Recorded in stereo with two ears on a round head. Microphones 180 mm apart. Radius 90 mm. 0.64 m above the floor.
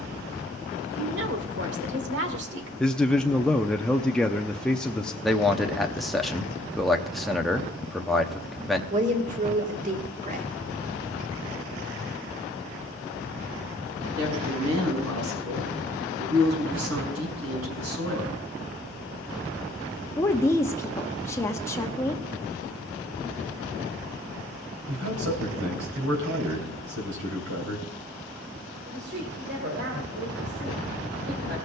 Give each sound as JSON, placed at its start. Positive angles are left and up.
{"t": 0.9, "sound": "a woman speaking", "side_deg": -60, "distance_m": 1.8}
{"t": 2.8, "sound": "a man speaking", "side_deg": 5, "distance_m": 0.6}
{"t": 5.2, "sound": "a man speaking", "side_deg": 0, "distance_m": 0.9}
{"t": 8.9, "sound": "a woman speaking", "side_deg": -40, "distance_m": 1.8}
{"t": 14.2, "sound": "a woman speaking", "side_deg": -80, "distance_m": 5.0}
{"t": 20.2, "sound": "a woman speaking", "side_deg": 15, "distance_m": 0.9}
{"t": 24.9, "sound": "a man speaking", "side_deg": -75, "distance_m": 3.5}
{"t": 28.9, "sound": "a woman speaking", "side_deg": -55, "distance_m": 2.0}